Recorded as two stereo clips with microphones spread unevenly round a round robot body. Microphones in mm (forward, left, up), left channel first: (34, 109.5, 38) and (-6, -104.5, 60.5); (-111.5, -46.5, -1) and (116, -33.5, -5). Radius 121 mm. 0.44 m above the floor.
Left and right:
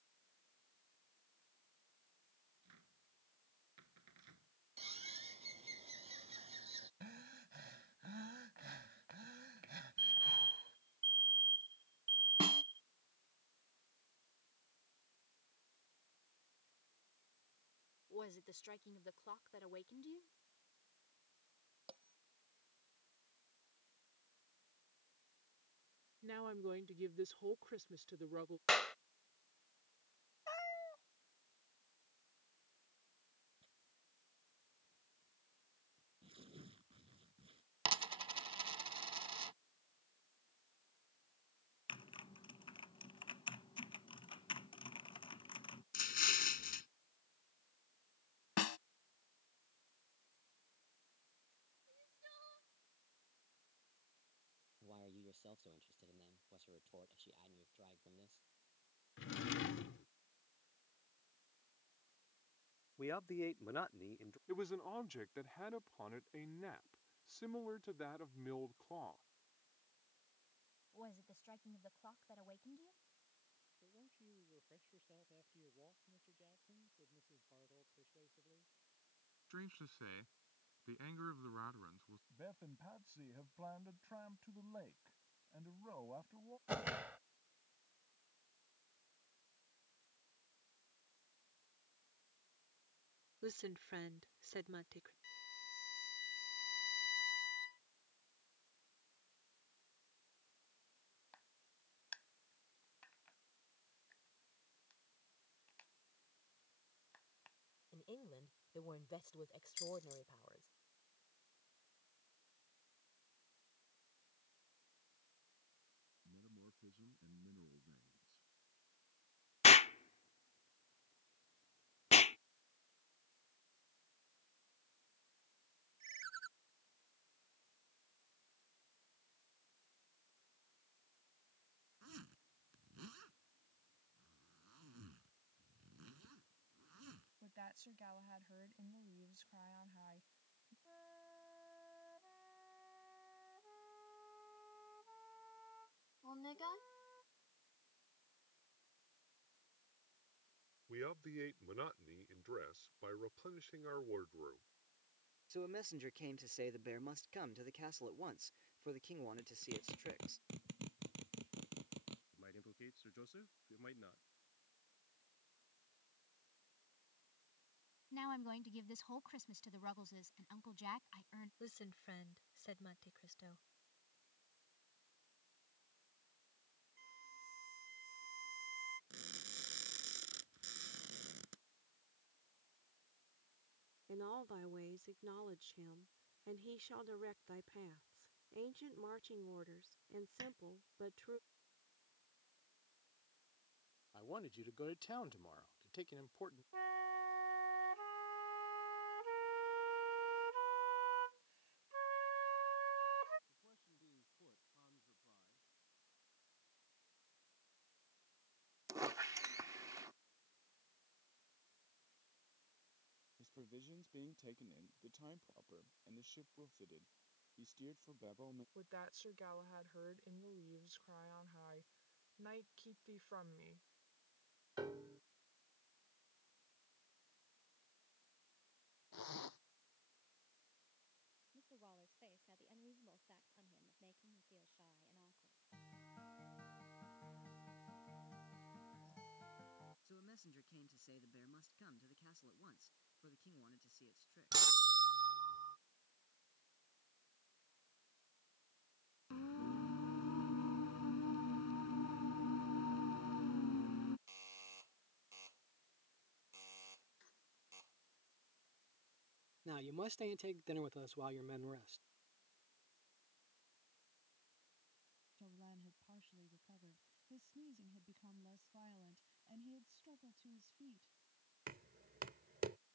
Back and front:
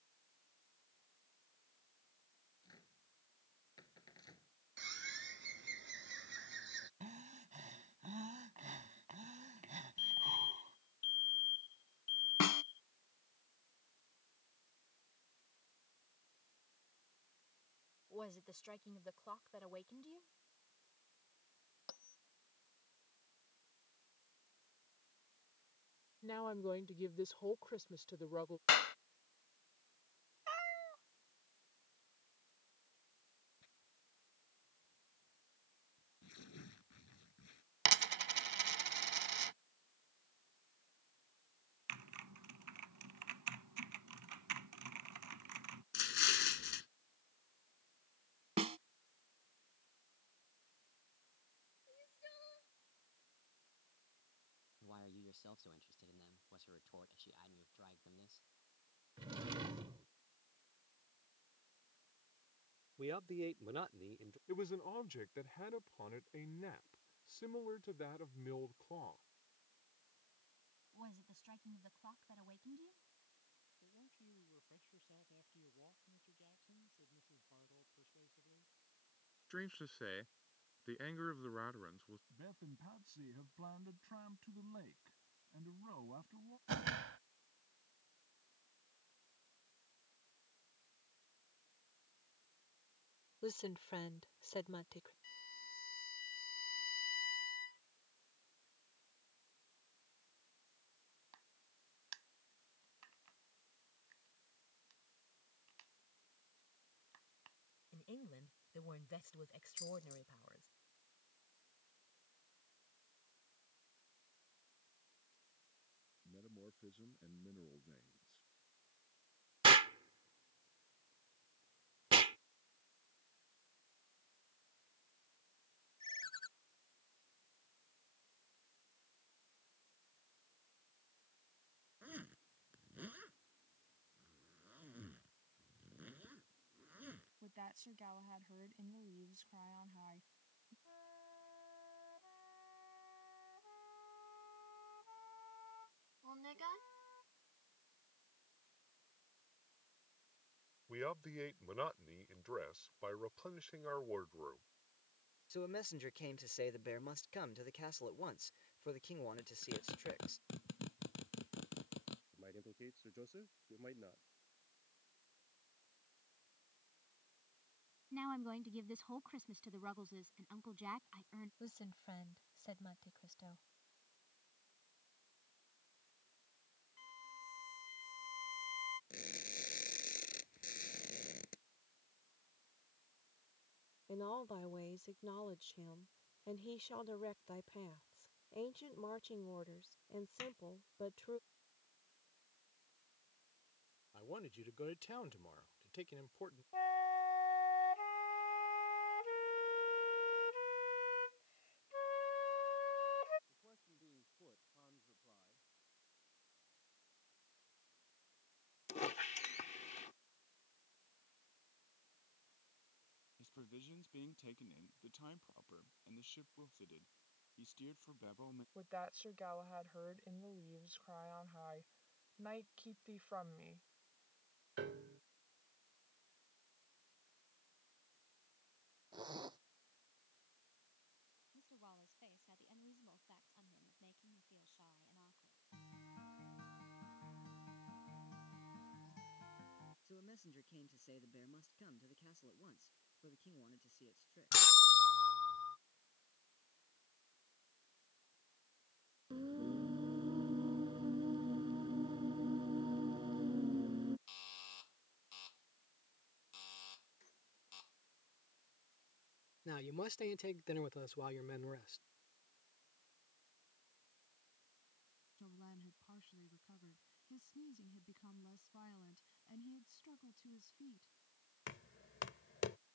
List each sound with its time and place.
2.6 s a cupboard door: 105° right
4.8 s a bird: 35° right
7.0 s breathing: 55° right
10.0 s a fire alarm: 170° right
12.4 s a snare drum: 165° right
18.1 s a woman speaking: 95° left
21.9 s a bell: 165° right
26.2 s a woman speaking: 110° right
28.7 s a clap: 165° left
30.5 s a cat meowing: 5° left
33.6 s tearing paper: 165° right
37.9 s a dropped coin: 35° right
41.9 s typing on a keyboard: 10° left
45.9 s an explosion: 135° left
48.6 s a snare drum: 70° left
51.9 s crying: 135° right
54.8 s a man speaking: 165° right
59.2 s a drawer: 70° left
63.0 s a man speaking: 25° left
64.5 s a man speaking: 160° left
70.9 s a woman speaking: straight ahead
73.8 s a man speaking: 175° left
79.5 s a man speaking: 90° right
82.3 s a man speaking: 20° right
86.7 s a whoosh: 15° right
93.4 s a woman speaking: 115° right
95.2 s a violin: 125° left
101.3 s a crack: 5° right
107.9 s a woman speaking: 145° left
109.8 s keys jangling: 110° left
116.2 s a man speaking: 90° right
119.6 s an explosion: 55° left
126.0 s a ringtone: 110° right
132.0 s a zipper: 80° right
137.4 s a woman speaking: 50° right
140.8 s a flute: 175° left
146.2 s a woman speaking: 15° left
150.9 s a man speaking: 80° right
155.5 s a man speaking: 145° right
159.4 s a zipper: 140° right
162.3 s a man speaking: 80° left
168.1 s a woman speaking: 85° left
171.6 s a woman speaking: 110° left
177.0 s a violin: 150° right
179.1 s crushing: 125° right
184.1 s a woman speaking: 115° right
190.4 s hammering: 175° right
194.1 s a man speaking: 130° left
196.7 s a flute: 120° right
203.5 s a man speaking: 100° left
208.9 s a squeak: 170° right
213.4 s a man speaking: 175° right
218.8 s a woman speaking: 80° right
224.8 s a piano: 25° right
229.1 s a zipper: 75° left
231.5 s a woman speaking: 175° left
235.7 s a guitar: 165° left
240.1 s a man speaking: 120° left
244.5 s a bell: 175° right
249.3 s singing: 75° left
254.3 s a doorbell: straight behind
257.2 s a squeak: 120° left
259.6 s a man speaking: 150° right
265.4 s a woman speaking: 165° right
271.7 s knocking: 150° right